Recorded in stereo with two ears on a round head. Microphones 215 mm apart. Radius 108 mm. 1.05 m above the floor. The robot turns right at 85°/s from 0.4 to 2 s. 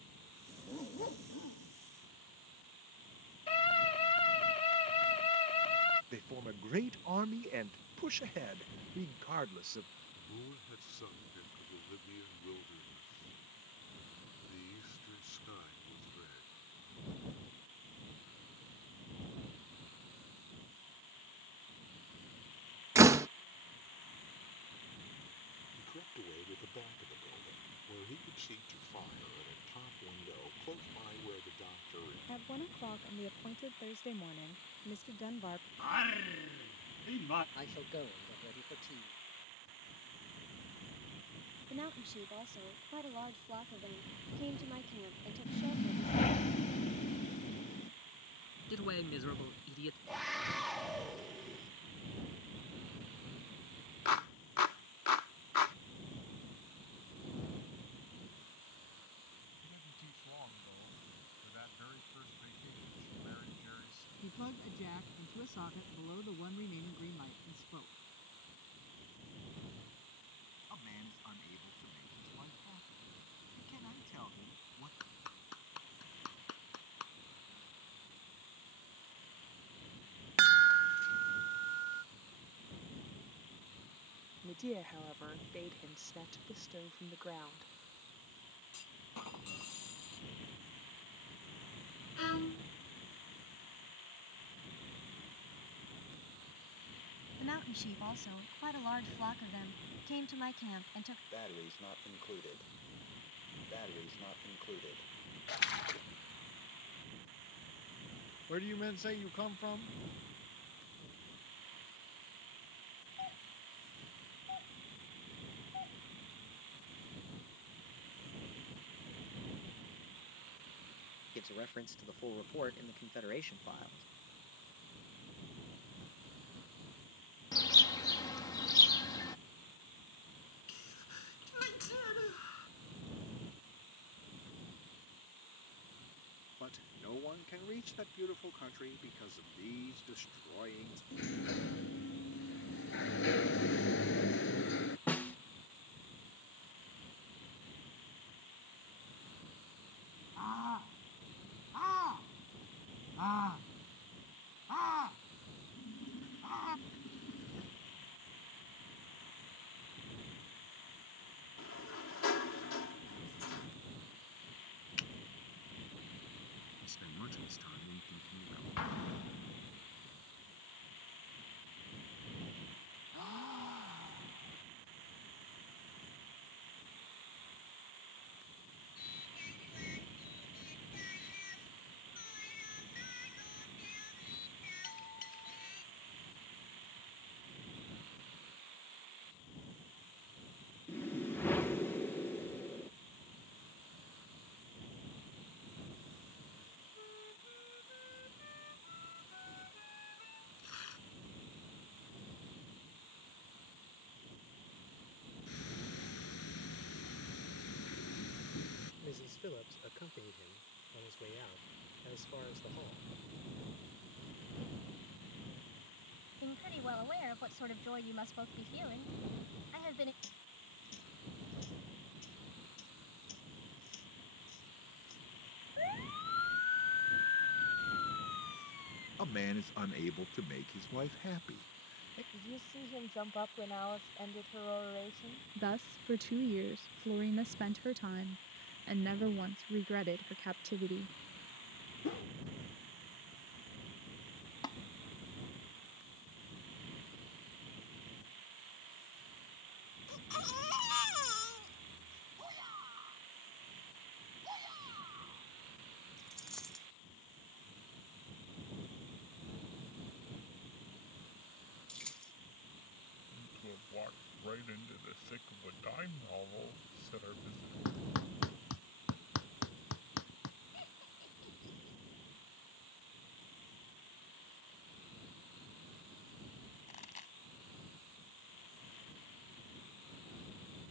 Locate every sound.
0.5 s a dog barking: 10° right; by 1.8 s 100° left
3.5 s a scream: 25° left (ahead or behind)
6.1 s a man speaking: 35° right (ahead or behind)
10.2 s a man speaking: 70° left (ahead or behind)
22.9 s a door slam: 10° right (ahead or behind)
25.8 s a man speaking: 25° left (ahead or behind)
32.3 s a woman speaking: 25° left (ahead or behind)
35.8 s singing: 55° left (ahead or behind)
37.5 s a man speaking: 35° left (ahead or behind)
41.7 s a woman speaking: 25° right (ahead or behind)
45.5 s a whoosh: 30° left (ahead or behind)
48.7 s a man speaking: 60° left (ahead or behind)
50.1 s a scream: centre (ahead or behind)
54.0 s a clap: 80° left
59.6 s a man speaking: 75° left (ahead or behind)
64.2 s a woman speaking: 55° left (ahead or behind)
70.7 s a man speaking: 80° left
75.0 s a clap: 70° left (ahead or behind)
80.4 s a chime: 65° right (ahead or behind)
84.4 s a woman speaking: centre (ahead or behind)
88.7 s a clunk: 80° left
92.2 s a violin: 60° left (ahead or behind)
97.4 s a woman speaking: 65° left (ahead or behind)
101.3 s breathing: 25° left (ahead or behind)
105.5 s a splash: 45° left (ahead or behind)
108.5 s a man speaking: 35° left (ahead or behind)
113.2 s a doorbell: 45° left (ahead or behind)
121.3 s a man speaking: 35° left (ahead or behind)
127.5 s a bird: 15° left (ahead or behind)
130.7 s a sneeze: 80° left
136.6 s a man speaking: 50° left (ahead or behind)
141.1 s a sliding door: 50° left (ahead or behind)
145.1 s a snare drum: 5° left (ahead or behind)
150.4 s a scream: 80° left
155.8 s a splash: 50° left (ahead or behind)
161.6 s a sliding door: 55° left (ahead or behind)
165.0 s a finger snap: 70° left (ahead or behind)
166.8 s a man speaking: 70° left (ahead or behind)
168.8 s an explosion: 65° left (ahead or behind)
173.1 s a gasp: 70° left (ahead or behind)
178.9 s singing: 35° left (ahead or behind)
184.8 s a bell: 35° left (ahead or behind)
190.9 s a whoosh: 10° left (ahead or behind)
196.9 s a flute: 35° left (ahead or behind)
200.6 s tearing paper: 70° left (ahead or behind)
205.5 s ticking: 65° left (ahead or behind)
209.0 s a man speaking: 35° left (ahead or behind)
216.4 s a woman speaking: 85° left
220.2 s a dropped coin: 55° left (ahead or behind)
225.8 s a siren: 80° left
229.2 s a man speaking: 45° left (ahead or behind)
232.3 s a woman speaking: 15° left (ahead or behind)
235.6 s a woman speaking: 40° right (ahead or behind)
242.0 s a whoosh: 55° left (ahead or behind)
244.6 s tapping: 20° left (ahead or behind)
250.1 s a baby crying: 70° left (ahead or behind)
252.4 s a shout: 15° right (ahead or behind)
256.2 s a dropped coin: centre (ahead or behind)
261.9 s keys jangling: 5° left (ahead or behind)
263.3 s a man speaking: 40° left (ahead or behind)
267.9 s hammering: 60° left (ahead or behind)
270.7 s laughter: 55° left (ahead or behind)
276.9 s a pop: 30° left (ahead or behind)